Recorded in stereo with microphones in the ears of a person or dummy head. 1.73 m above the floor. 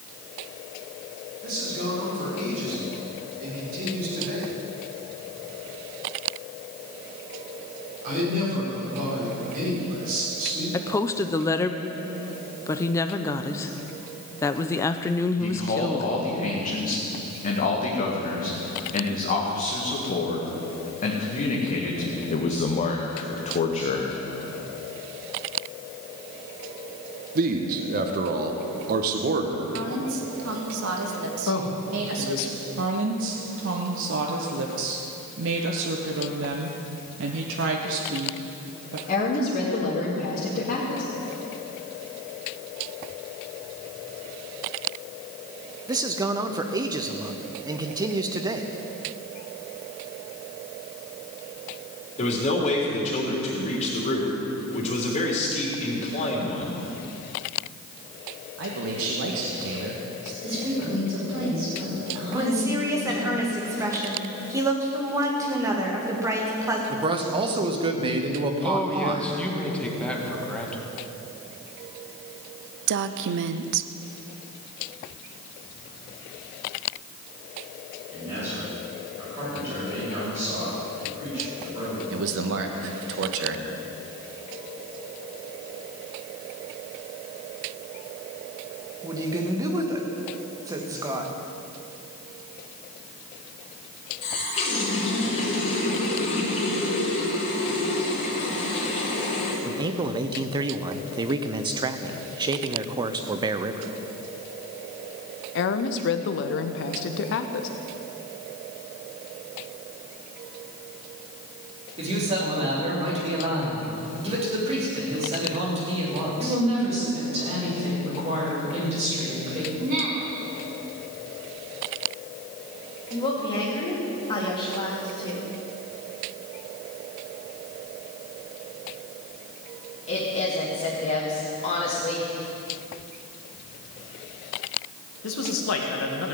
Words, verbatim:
This has gone on for ages and continues today. I never buy any place. I posted the letter, but he never got it. That was the afternoon he, he was killed. He called all the ancients and all the governors and his officers of war and communicated to me. It was the mark of torture. These, after all, are subordinate. Rollins' tongue sought his lips, oh, made a circle. Rollins' tongue sought his lips, made a circle of them, and he tried to speak. But Aramis read the letter and passed it to Athos. This has gone on for ages among them, and continues today. There was no way for the children to reach the river, which was a very steep, inclined one. I believe she likes it, Taylor. This river means a place. With a serious and earnest expression, he looked from one to another of the bright, pleasant. The breast also was good made into a palm. Oh, yes, you may take that for granted. Document. It was the mark of torture. What are you going to do with it? Said Scott. In April of eighteen thirty-one, they recommenced trapping, shaping their course for Bear River. Aramis read the letter and passed it to Athos. If you sell the ladder, write me a line. Give it to the priest and he'll send it on to me at once. You will never submit to anything requiring industry and faith. No. You won't be angry? I'll your slides too. It isn't, said Debs, honestly. This was a slight, but another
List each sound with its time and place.
1.4 s a man speaking: 45° right (ahead or behind), 5.5 m; by 4.5 s 50° right (ahead or behind), 2.5 m
8.0 s a man speaking: 45° right (ahead or behind), 6 m
10.7 s a woman speaking: 15° left (ahead or behind), 0.7 m
15.4 s a man speaking: 40° left (ahead or behind), 2 m
22.3 s a man speaking: 35° left (ahead or behind), 0.9 m
27.4 s a man speaking: 50° right (ahead or behind), 1.3 m
29.7 s a woman speaking: 85° right, 2.5 m
31.5 s a man speaking: 75° left (ahead or behind), 2 m
32.8 s a woman speaking: 70° right (ahead or behind), 1.3 m
39.1 s a woman speaking: 45° left (ahead or behind), 2.5 m
45.9 s a man speaking: 20° right (ahead or behind), 0.8 m
52.2 s a man speaking: 35° left (ahead or behind), 3 m
58.6 s a man speaking: 70° right (ahead or behind), 1.5 m
60.4 s a woman speaking: 25° right (ahead or behind), 5.5 m
62.3 s a woman speaking: 15° right (ahead or behind), 2 m
66.9 s a man speaking: 30° right (ahead or behind), 1.2 m
68.6 s a man speaking: 5° left (ahead or behind), 2.0 m
72.9 s a woman speaking: 65° right (ahead or behind), 0.7 m
78.1 s a man speaking: 35° right (ahead or behind), 6.5 m
82.1 s a man speaking: 70° right (ahead or behind), 1.5 m
89.0 s a woman speaking: 20° right (ahead or behind), 1.4 m
94.2 s a running tap: 30° left (ahead or behind), 3 m
99.7 s a man speaking: 20° right (ahead or behind), 0.7 m
105.5 s a woman speaking: 65° left (ahead or behind), 1.0 m
112.0 s a man speaking: 35° right (ahead or behind), 3.5 m
116.4 s a woman speaking: 35° right (ahead or behind), 6 m
119.8 s a woman speaking: 45° right (ahead or behind), 4.5 m
123.1 s a woman speaking: 25° left (ahead or behind), 3 m
130.1 s a woman speaking: 35° left (ahead or behind), 2.5 m
135.2 s a man speaking: 80° left, 2 m